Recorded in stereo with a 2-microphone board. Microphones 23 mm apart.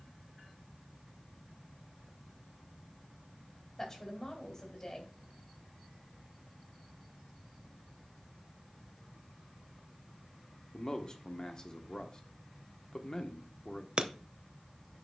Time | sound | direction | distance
3.8 | a woman speaking | 25° left (ahead or behind) | 2.5 m
10.7 | a man speaking | 30° left (ahead or behind) | 1.1 m
14.0 | breaking glass | 45° right (ahead or behind) | 0.6 m